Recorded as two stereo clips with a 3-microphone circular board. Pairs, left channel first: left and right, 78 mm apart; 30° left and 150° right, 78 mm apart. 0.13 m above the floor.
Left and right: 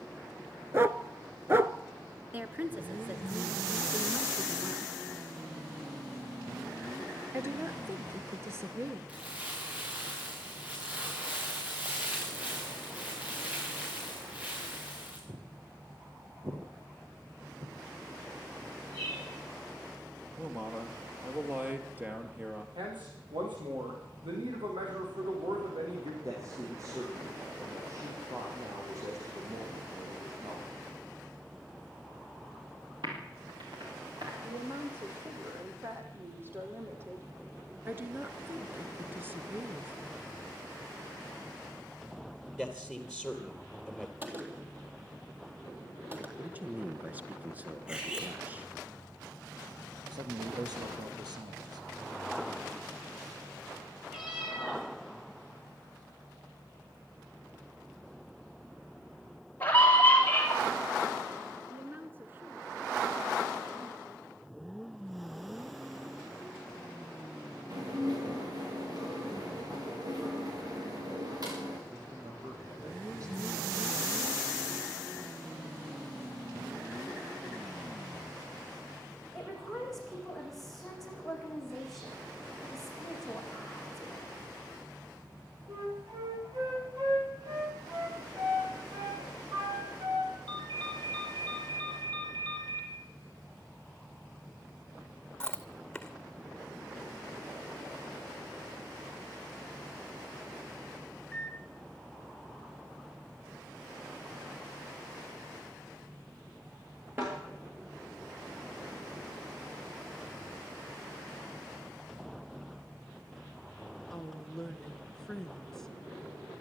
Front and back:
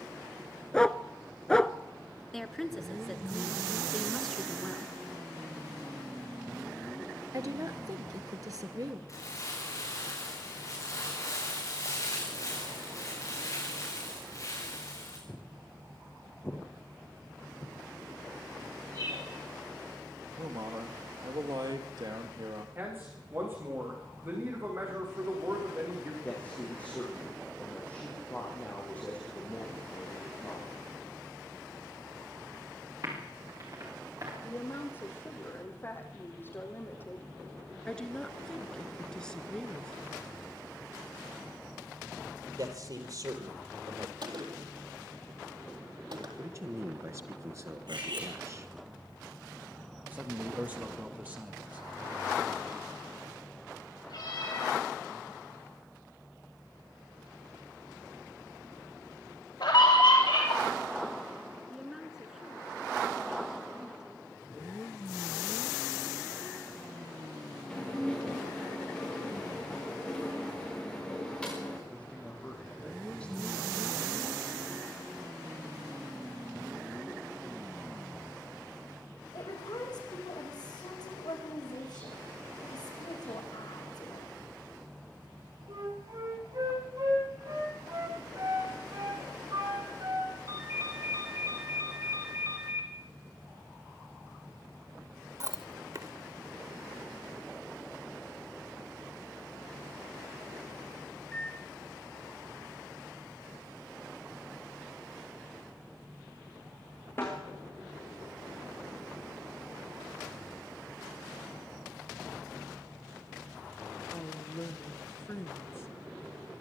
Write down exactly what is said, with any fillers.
They are princesses, said Queen. They must treat them well. I do not think they could disagree. Mama, I will lie down here. Hence, once more, the need of a measure for the worth of any gift. That seems certain, and that she thought now was as to the moment when it was not. The amounts of sugar and fat used are limited. I do not think I could disagree with you. Death seems certain. What do you mean by speaking so about the cash? Suddenly, Ursula felt the silence. Friends.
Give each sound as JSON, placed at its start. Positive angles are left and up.
{"t": 0.7, "sound": "a dog barking", "azimuth_deg": -50, "distance_m": 0.6}
{"t": 2.3, "sound": "a woman speaking", "azimuth_deg": -50, "distance_m": 1.2}
{"t": 7.3, "sound": "a woman speaking", "azimuth_deg": -135, "distance_m": 1.7}
{"t": 9.1, "sound": "crumpling", "azimuth_deg": -15, "distance_m": 6.5}
{"t": 15.3, "sound": "footsteps", "azimuth_deg": -45, "distance_m": 3.5}
{"t": 18.9, "sound": "a bird", "azimuth_deg": -130, "distance_m": 9.5}
{"t": 20.4, "sound": "a man speaking", "azimuth_deg": -155, "distance_m": 2.5}
{"t": 22.8, "sound": "a man speaking", "azimuth_deg": -95, "distance_m": 9.0}
{"t": 26.2, "sound": "a man speaking", "azimuth_deg": -45, "distance_m": 5.0}
{"t": 33.0, "sound": "typing on a keyboard", "azimuth_deg": -110, "distance_m": 8.0}
{"t": 34.4, "sound": "a woman speaking", "azimuth_deg": -30, "distance_m": 4.0}
{"t": 37.9, "sound": "a woman speaking", "azimuth_deg": -45, "distance_m": 2.0}
{"t": 42.6, "sound": "a man speaking", "azimuth_deg": -170, "distance_m": 3.0}
{"t": 44.2, "sound": "a gunshot", "azimuth_deg": -150, "distance_m": 3.5}
{"t": 46.4, "sound": "a man speaking", "azimuth_deg": -145, "distance_m": 1.5}
{"t": 47.9, "sound": "cutlery clinking", "azimuth_deg": -165, "distance_m": 6.0}
{"t": 50.1, "sound": "a man speaking", "azimuth_deg": -85, "distance_m": 3.0}
{"t": 54.1, "sound": "a cat meowing", "azimuth_deg": -5, "distance_m": 8.5}
{"t": 59.6, "sound": "a scream", "azimuth_deg": 30, "distance_m": 3.5}
{"t": 61.7, "sound": "a woman speaking", "azimuth_deg": -75, "distance_m": 1.4}
{"t": 67.7, "sound": "dishes clattering", "azimuth_deg": -50, "distance_m": 9.5}
{"t": 71.9, "sound": "a man speaking", "azimuth_deg": -45, "distance_m": 6.0}
{"t": 79.3, "sound": "a woman speaking", "azimuth_deg": 0, "distance_m": 9.0}
{"t": 85.7, "sound": "a flute", "azimuth_deg": -120, "distance_m": 9.5}
{"t": 90.5, "sound": "a ringtone", "azimuth_deg": -100, "distance_m": 3.5}
{"t": 95.4, "sound": "chewing", "azimuth_deg": 170, "distance_m": 1.8}
{"t": 101.3, "sound": "a microwave", "azimuth_deg": 50, "distance_m": 0.9}
{"t": 107.2, "sound": "a snare drum", "azimuth_deg": -30, "distance_m": 7.5}
{"t": 114.1, "sound": "a woman speaking", "azimuth_deg": 10, "distance_m": 1.6}